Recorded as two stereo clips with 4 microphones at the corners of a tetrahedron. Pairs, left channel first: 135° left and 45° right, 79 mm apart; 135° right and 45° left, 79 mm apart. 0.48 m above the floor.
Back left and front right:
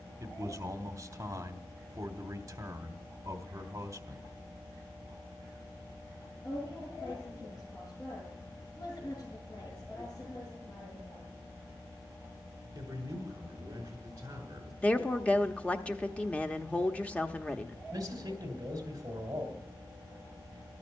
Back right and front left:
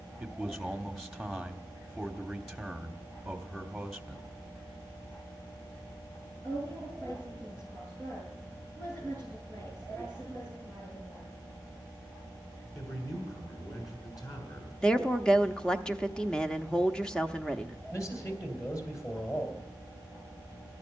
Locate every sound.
0.2 s a man speaking: 45° right, 1.2 m
6.4 s a woman speaking: 175° left, 9.5 m
12.8 s a man speaking: 95° right, 6 m
14.8 s a woman speaking: 165° left, 0.8 m
17.9 s a man speaking: 90° right, 3 m